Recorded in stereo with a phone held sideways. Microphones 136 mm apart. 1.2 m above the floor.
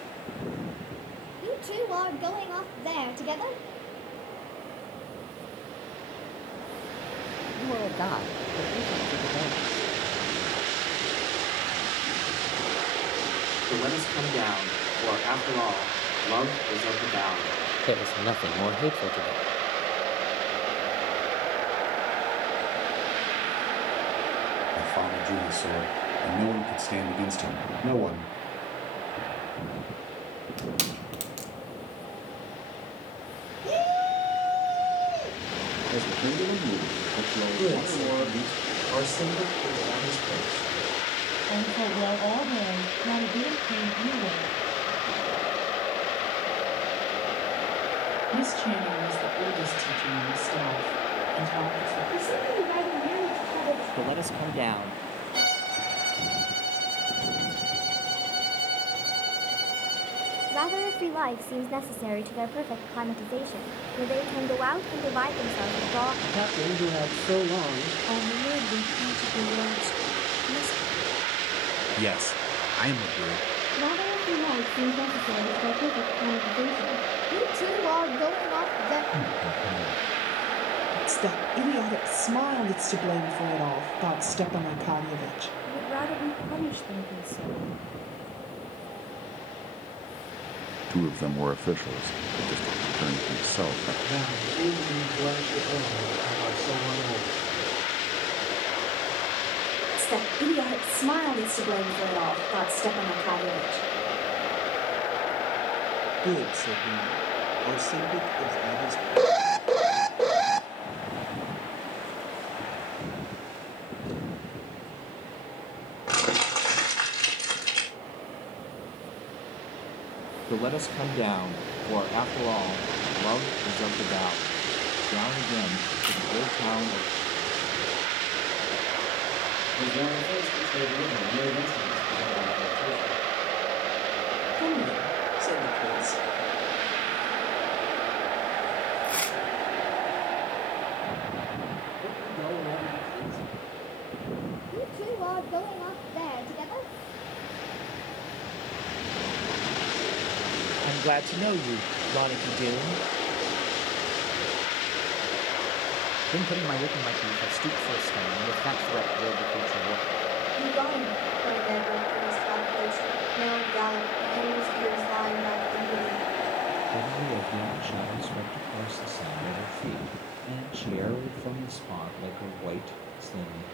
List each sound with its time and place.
1.4 s a woman speaking: 40° right (ahead or behind), 1.7 m
7.6 s a man speaking: 30° left (ahead or behind), 0.6 m
13.7 s a man speaking: 25° right (ahead or behind), 3 m
17.9 s a man speaking: 40° left (ahead or behind), 0.5 m
24.8 s a man speaking: 70° right (ahead or behind), 2.5 m
30.6 s crushing: 55° right (ahead or behind), 1.6 m
33.6 s a shout: 55° right (ahead or behind), 4 m
35.9 s a man speaking: 65° right (ahead or behind), 2.5 m
37.6 s a woman speaking: centre (ahead or behind), 5 m
41.5 s a woman speaking: 55° left (ahead or behind), 1.3 m
48.3 s a woman speaking: 45° right (ahead or behind), 3.5 m
52.1 s a woman speaking: 75° right (ahead or behind), 3.5 m
54.0 s a man speaking: 55° right (ahead or behind), 0.6 m
55.3 s a violin: 35° right (ahead or behind), 4.5 m
60.5 s a woman speaking: 15° right (ahead or behind), 0.9 m
66.2 s a man speaking: 35° right (ahead or behind), 1.3 m
68.1 s a woman speaking: 40° right (ahead or behind), 1.1 m
72.0 s a man speaking: 15° right (ahead or behind), 0.6 m
73.8 s a woman speaking: 55° right (ahead or behind), 1.6 m
77.3 s a woman speaking: 25° right (ahead or behind), 2 m
79.1 s a man speaking: 45° right (ahead or behind), 6.5 m
81.1 s a woman speaking: 55° right (ahead or behind), 1.2 m
85.7 s a woman speaking: 15° left (ahead or behind), 1.3 m
90.9 s a man speaking: 15° right (ahead or behind), 0.6 m
94.0 s a man speaking: 20° right (ahead or behind), 4.5 m
100.0 s a woman speaking: 15° right (ahead or behind), 4 m
106.2 s a woman speaking: 60° right (ahead or behind), 1.0 m
109.2 s an alarm: centre (ahead or behind), 0.7 m
114.0 s crumpling: 25° left (ahead or behind), 4 m
120.5 s a man speaking: 45° left (ahead or behind), 0.8 m
126.0 s a camera shutter: 15° right (ahead or behind), 2.5 m
129.8 s a man speaking: 20° right (ahead or behind), 6.5 m
134.6 s a woman speaking: 60° right (ahead or behind), 3.5 m
139.0 s tearing paper: 10° left (ahead or behind), 1.5 m
142.0 s a man speaking: 45° right (ahead or behind), 2.5 m
144.7 s a woman speaking: 35° left (ahead or behind), 1.0 m
150.8 s a man speaking: 75° right (ahead or behind), 0.6 m
156.3 s a man speaking: 25° left (ahead or behind), 0.8 m
160.6 s a woman speaking: 20° right (ahead or behind), 7 m
166.9 s a man speaking: 45° right (ahead or behind), 1.0 m